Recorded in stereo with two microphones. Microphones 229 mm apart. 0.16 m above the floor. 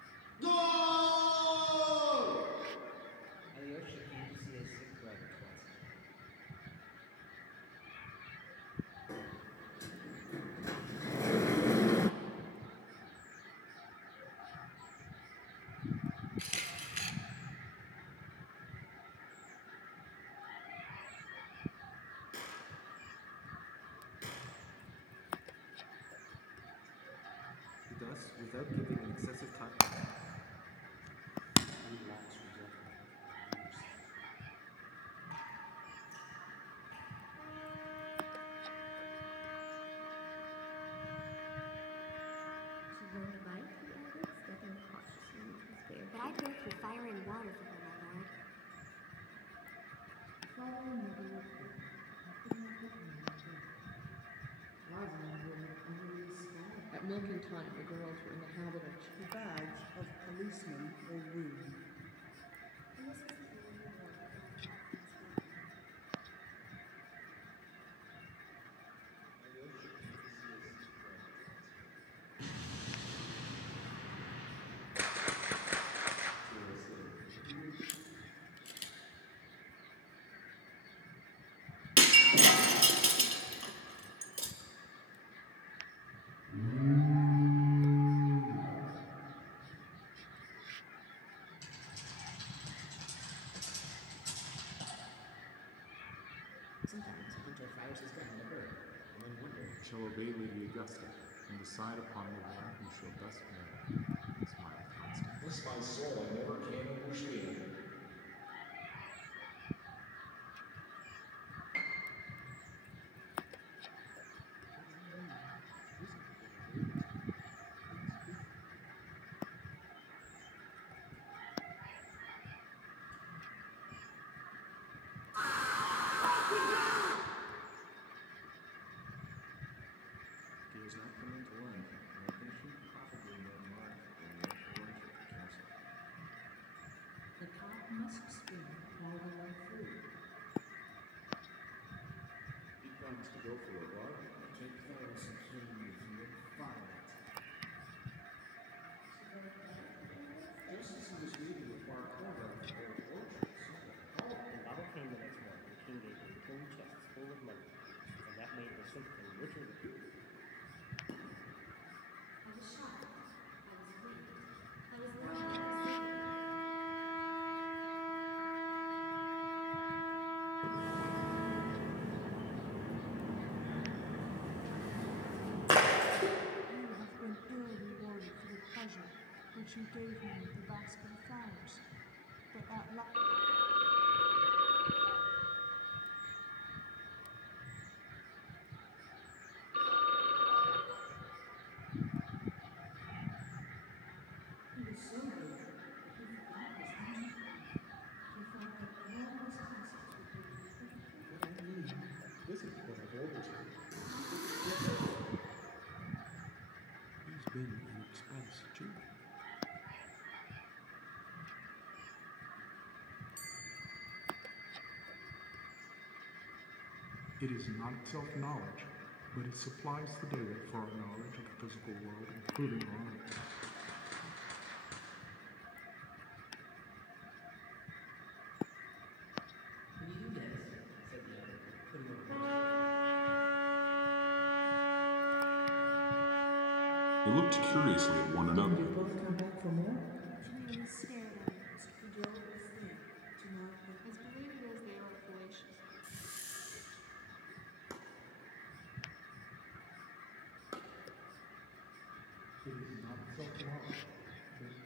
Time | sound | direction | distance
0.4 | a shout | 60° left (ahead or behind) | 6 m
3.5 | a man speaking | 10° left (ahead or behind) | 4 m
9.1 | a sliding door | 15° left (ahead or behind) | 0.8 m
16.4 | a camera shutter | 35° right (ahead or behind) | 0.9 m
22.3 | a gunshot | 35° left (ahead or behind) | 1.7 m
27.9 | a man speaking | 10° left (ahead or behind) | 1.6 m
29.8 | hammering | 25° left (ahead or behind) | 0.6 m
31.8 | a man speaking | 25° right (ahead or behind) | 5.5 m
35.3 | dripping | 60° left (ahead or behind) | 9 m
37.4 | a trumpet | 30° left (ahead or behind) | 3.5 m
42.9 | a woman speaking | 10° left (ahead or behind) | 1.4 m
46.1 | a woman speaking | centre (ahead or behind) | 1.2 m
50.4 | a woman speaking | 55° right (ahead or behind) | 2 m
56.9 | a woman speaking | 5° right (ahead or behind) | 2.5 m
59.2 | a woman speaking | 10° left (ahead or behind) | 2 m
63.0 | a woman speaking | 45° right (ahead or behind) | 3 m
69.4 | a man speaking | 15° right (ahead or behind) | 7.5 m
72.4 | an explosion | 70° right (ahead or behind) | 5.5 m
75.0 | a whoosh | 10° right (ahead or behind) | 1.7 m
76.4 | a man speaking | 60° left (ahead or behind) | 9.5 m
77.9 | a camera shutter | 70° left (ahead or behind) | 1.5 m
82.0 | breaking glass | 65° right (ahead or behind) | 1.5 m
86.5 | an alarm | 60° right (ahead or behind) | 6 m
91.6 | typing on a keyboard | 45° right (ahead or behind) | 7.5 m
96.9 | a man speaking | 30° left (ahead or behind) | 3 m
99.8 | a man speaking | 15° right (ahead or behind) | 1.6 m
105.4 | a man speaking | 30° left (ahead or behind) | 8.5 m
111.7 | a piano | 5° right (ahead or behind) | 3.5 m
114.8 | a man speaking | 35° left (ahead or behind) | 1.3 m
120.2 | a whoosh | 10° right (ahead or behind) | 2.0 m
125.3 | a scream | 10° right (ahead or behind) | 1.7 m
130.7 | a man speaking | 25° right (ahead or behind) | 1.9 m
137.4 | a woman speaking | 45° left (ahead or behind) | 2 m
142.8 | a man speaking | 35° right (ahead or behind) | 3 m
144.5 | a man speaking | 20° left (ahead or behind) | 2.5 m
149.1 | a woman speaking | 55° left (ahead or behind) | 6 m
150.7 | a man speaking | 55° left (ahead or behind) | 3 m
154.5 | a man speaking | 30° left (ahead or behind) | 2.5 m
159.8 | a pop | 60° left (ahead or behind) | 3 m
162.4 | a woman speaking | 75° right (ahead or behind) | 6 m
165.2 | a trumpet | 20° left (ahead or behind) | 9.5 m
170.6 | a splash | 20° right (ahead or behind) | 7 m
176.7 | a woman speaking | 20° right (ahead or behind) | 1.3 m
183.1 | a phone ringing | 30° right (ahead or behind) | 1.2 m
194.8 | a woman speaking | 55° right (ahead or behind) | 5 m
201.3 | a man speaking | 25° right (ahead or behind) | 4.5 m
203.9 | a zipper | 45° right (ahead or behind) | 2.5 m
207.3 | a man speaking | centre (ahead or behind) | 1.0 m
213.4 | a bell | 35° left (ahead or behind) | 1.9 m
217.4 | a man speaking | 5° left (ahead or behind) | 1.2 m
223.3 | a whoosh | 55° right (ahead or behind) | 3 m
230.0 | a man speaking | 45° left (ahead or behind) | 6 m
232.3 | a trumpet | 60° right (ahead or behind) | 1.9 m
237.2 | a man speaking | 25° right (ahead or behind) | 1.2 m
238.6 | a woman speaking | 50° right (ahead or behind) | 3 m
240.4 | a woman speaking | 10° right (ahead or behind) | 1.5 m
242.0 | a woman speaking | 55° left (ahead or behind) | 4 m
244.0 | a woman speaking | 30° right (ahead or behind) | 1.4 m
246.0 | a rattle | 75° left (ahead or behind) | 10 m
247.9 | chopping | 15° right (ahead or behind) | 2 m
252.6 | a man speaking | 10° left (ahead or behind) | 6.5 m